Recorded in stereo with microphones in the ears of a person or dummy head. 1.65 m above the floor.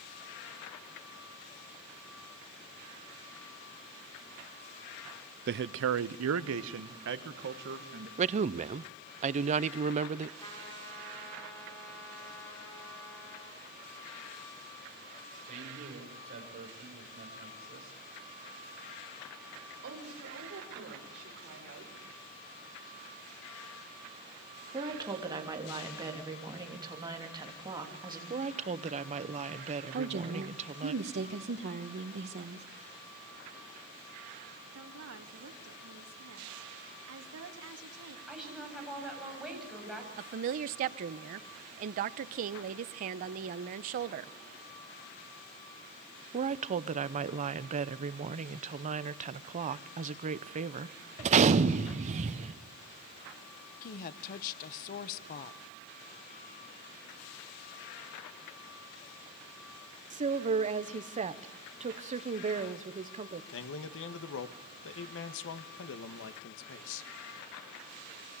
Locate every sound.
5.5 s a man speaking: 50° right (ahead or behind), 0.7 m
8.2 s a man speaking: 40° right (ahead or behind), 0.7 m
10.4 s a trumpet: 20° left (ahead or behind), 6.5 m
15.4 s a man speaking: 40° right (ahead or behind), 7 m
19.8 s a woman speaking: 45° right (ahead or behind), 7 m
24.7 s a woman speaking: 20° right (ahead or behind), 3.5 m
28.3 s a woman speaking: 35° right (ahead or behind), 1.4 m
29.9 s a woman speaking: 60° right (ahead or behind), 1.4 m
34.7 s a woman speaking: 70° right (ahead or behind), 3 m
38.3 s a woman speaking: centre (ahead or behind), 8 m
40.2 s a woman speaking: 40° right (ahead or behind), 0.7 m
46.3 s a woman speaking: 35° right (ahead or behind), 0.8 m
51.2 s a gunshot: 40° right (ahead or behind), 1.0 m
53.8 s a woman speaking: 45° left (ahead or behind), 1.0 m
60.1 s a woman speaking: 35° right (ahead or behind), 1.1 m
63.5 s a man speaking: 65° left (ahead or behind), 1.5 m